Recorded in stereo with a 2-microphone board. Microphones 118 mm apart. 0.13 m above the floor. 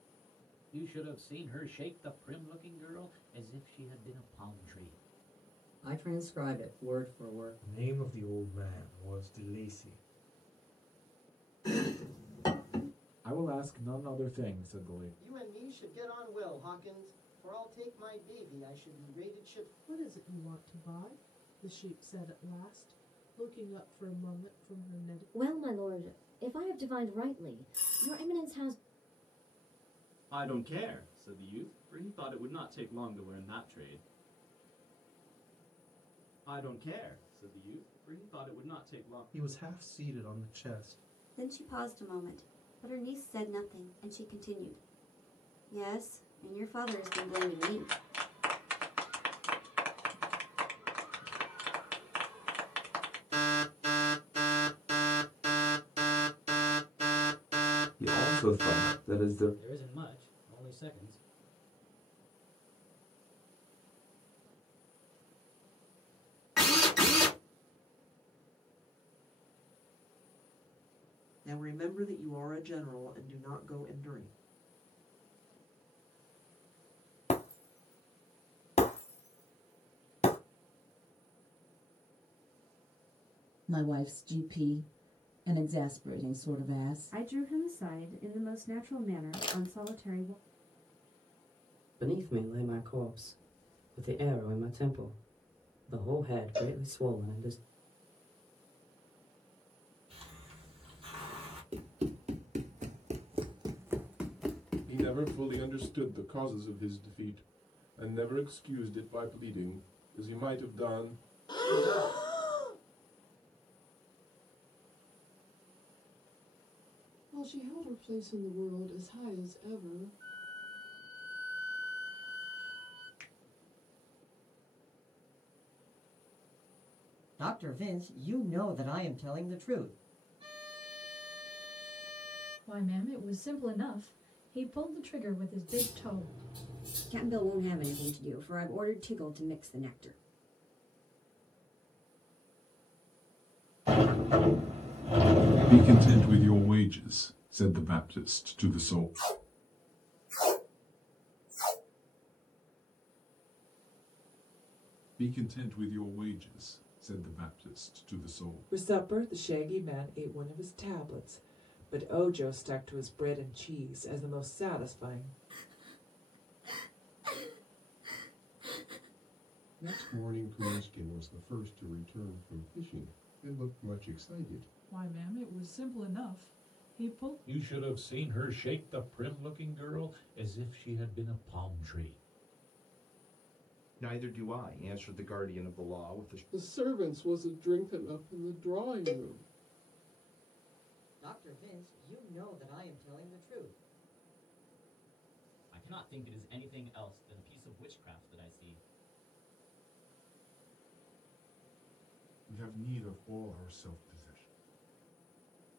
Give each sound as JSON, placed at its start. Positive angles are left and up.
{"t": 0.7, "sound": "a man speaking", "side_deg": 10, "distance_m": 1.8}
{"t": 5.8, "sound": "a man speaking", "side_deg": -35, "distance_m": 2.0}
{"t": 7.6, "sound": "a man speaking", "side_deg": 25, "distance_m": 1.1}
{"t": 11.7, "sound": "chopping", "side_deg": 30, "distance_m": 1.1}
{"t": 13.2, "sound": "a man speaking", "side_deg": -15, "distance_m": 1.5}
{"t": 15.2, "sound": "a man speaking", "side_deg": -40, "distance_m": 2.0}
{"t": 19.9, "sound": "a woman speaking", "side_deg": 40, "distance_m": 1.4}
{"t": 25.3, "sound": "a woman speaking", "side_deg": -40, "distance_m": 2.0}
{"t": 27.7, "sound": "a doorbell", "side_deg": 10, "distance_m": 1.5}
{"t": 30.3, "sound": "a man speaking", "side_deg": -30, "distance_m": 1.3}
{"t": 36.5, "sound": "a man speaking", "side_deg": 35, "distance_m": 1.4}
{"t": 39.3, "sound": "a man speaking", "side_deg": -15, "distance_m": 1.2}
{"t": 41.4, "sound": "a woman speaking", "side_deg": 25, "distance_m": 1.1}
{"t": 46.9, "sound": "a clap", "side_deg": -15, "distance_m": 1.5}
{"t": 53.3, "sound": "an alarm", "side_deg": -65, "distance_m": 1.7}
{"t": 58.0, "sound": "a man speaking", "side_deg": 20, "distance_m": 1.1}
{"t": 59.6, "sound": "a man speaking", "side_deg": 40, "distance_m": 1.4}
{"t": 66.6, "sound": "a drill", "side_deg": 0, "distance_m": 1.7}
{"t": 71.5, "sound": "a woman speaking", "side_deg": 5, "distance_m": 1.5}
{"t": 77.3, "sound": "breaking glass", "side_deg": 65, "distance_m": 0.9}
{"t": 83.7, "sound": "a woman speaking", "side_deg": -40, "distance_m": 2.0}
{"t": 87.1, "sound": "a woman speaking", "side_deg": -20, "distance_m": 1.9}
{"t": 89.3, "sound": "crumpling", "side_deg": 45, "distance_m": 0.6}
{"t": 92.0, "sound": "a man speaking", "side_deg": -45, "distance_m": 2.5}
{"t": 96.5, "sound": "a cowbell", "side_deg": -50, "distance_m": 1.6}
{"t": 100.1, "sound": "a hiss", "side_deg": -55, "distance_m": 1.5}
{"t": 101.7, "sound": "running footsteps", "side_deg": -60, "distance_m": 1.1}
{"t": 104.9, "sound": "a man speaking", "side_deg": -40, "distance_m": 1.8}
{"t": 111.5, "sound": "breathing", "side_deg": 40, "distance_m": 0.5}
{"t": 117.3, "sound": "a woman speaking", "side_deg": -45, "distance_m": 2.5}
{"t": 120.2, "sound": "a flute", "side_deg": -55, "distance_m": 2.0}
{"t": 123.2, "sound": "a finger snap", "side_deg": -15, "distance_m": 1.0}
{"t": 127.4, "sound": "a man speaking", "side_deg": -15, "distance_m": 1.6}
{"t": 130.4, "sound": "a violin", "side_deg": -45, "distance_m": 2.0}
{"t": 132.7, "sound": "a woman speaking", "side_deg": -10, "distance_m": 1.8}
{"t": 135.7, "sound": "cutlery clinking", "side_deg": -40, "distance_m": 1.6}
{"t": 137.1, "sound": "a woman speaking", "side_deg": -50, "distance_m": 2.5}
{"t": 143.9, "sound": "a sliding door", "side_deg": -65, "distance_m": 1.8}
{"t": 145.7, "sound": "a man speaking", "side_deg": -15, "distance_m": 1.2}
{"t": 149.2, "sound": "tape being pulled", "side_deg": 35, "distance_m": 1.2}
{"t": 155.2, "sound": "a man speaking", "side_deg": 0, "distance_m": 1.1}
{"t": 158.7, "sound": "a woman speaking", "side_deg": -45, "distance_m": 2.0}
{"t": 165.5, "sound": "crying", "side_deg": -45, "distance_m": 0.6}
{"t": 169.8, "sound": "a man speaking", "side_deg": -55, "distance_m": 2.0}
{"t": 174.9, "sound": "a woman speaking", "side_deg": -5, "distance_m": 1.3}
{"t": 177.5, "sound": "a man speaking", "side_deg": -50, "distance_m": 2.5}
{"t": 184.0, "sound": "a man speaking", "side_deg": 10, "distance_m": 1.1}
{"t": 186.5, "sound": "a woman speaking", "side_deg": -45, "distance_m": 2.0}
{"t": 189.1, "sound": "a cowbell", "side_deg": -40, "distance_m": 0.5}
{"t": 191.2, "sound": "a man speaking", "side_deg": -40, "distance_m": 2.5}
{"t": 195.7, "sound": "a man speaking", "side_deg": -50, "distance_m": 2.5}
{"t": 202.5, "sound": "a man speaking", "side_deg": -10, "distance_m": 1.9}